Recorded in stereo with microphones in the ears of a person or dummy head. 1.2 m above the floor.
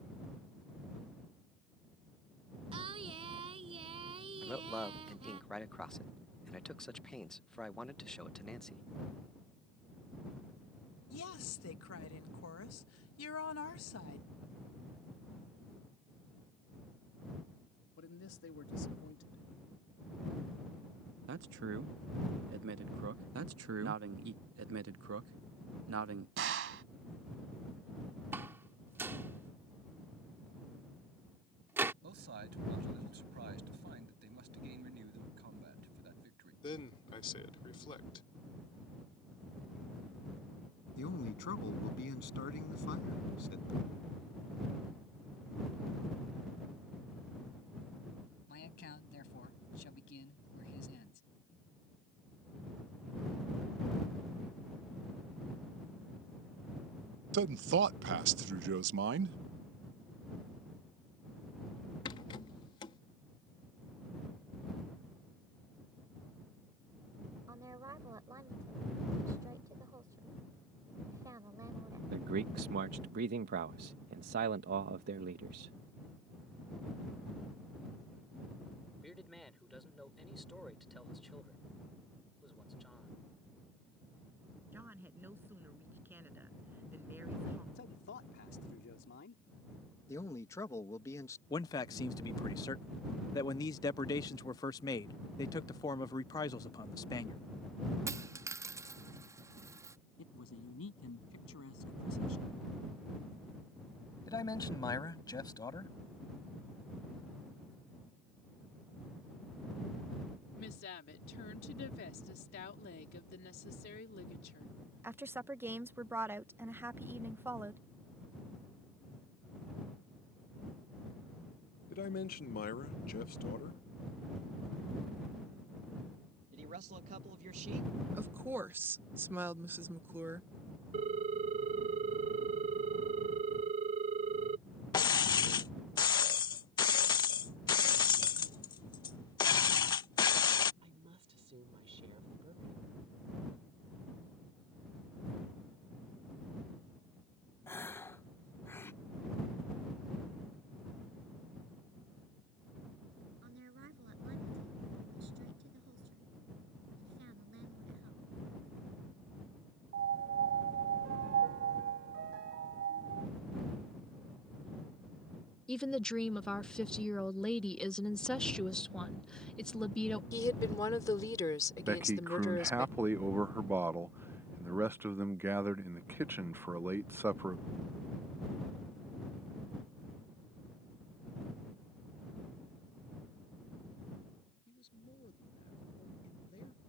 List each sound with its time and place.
2.7 s singing: 35° right (ahead or behind)
4.4 s a man speaking: 5° left (ahead or behind)
11.1 s a woman speaking: 80° left
18.0 s a man speaking: 70° left (ahead or behind)
21.3 s a man speaking: 60° right (ahead or behind)
23.3 s a man speaking: 70° right (ahead or behind)
26.4 s a gunshot: 75° right (ahead or behind)
28.3 s a door slam: 15° right (ahead or behind)
32.0 s a man speaking: 60° right (ahead or behind)
36.6 s a man speaking: 25° left (ahead or behind)
41.0 s a man speaking: 65° left (ahead or behind)
48.5 s a man speaking: 55° left (ahead or behind)
57.3 s a man speaking: 65° right (ahead or behind)
62.0 s a rattle: 25° left (ahead or behind)
67.5 s a woman speaking: 20° right (ahead or behind)
72.1 s a man speaking: 55° right (ahead or behind)
79.0 s a man speaking: 5° left (ahead or behind)
84.7 s a woman speaking: 10° right (ahead or behind)
87.8 s a man speaking: 55° left (ahead or behind)
90.1 s a man speaking: 15° left (ahead or behind)
91.5 s a man speaking: 15° left (ahead or behind)
98.1 s a dropped coin: 15° right (ahead or behind)
100.2 s a man speaking: 85° left
104.3 s a man speaking: 20° left (ahead or behind)
110.6 s a woman speaking: 50° left (ahead or behind)
115.0 s a woman speaking: 10° right (ahead or behind)
121.9 s a man speaking: 50° left (ahead or behind)
126.5 s a man speaking: 40° right (ahead or behind)
128.1 s a woman speaking: 15° right (ahead or behind)
130.9 s a ringtone: 40° right (ahead or behind)
134.9 s breaking glass: 25° left (ahead or behind)
140.8 s a woman speaking: 35° right (ahead or behind)
147.7 s a gasp: 15° left (ahead or behind)
153.4 s a woman speaking: 65° right (ahead or behind)
159.9 s a piano: 60° right (ahead or behind)
165.7 s a woman speaking: centre (ahead or behind)
170.3 s a woman speaking: 15° left (ahead or behind)
171.9 s a man speaking: 15° right (ahead or behind)
184.7 s a man speaking: 25° left (ahead or behind)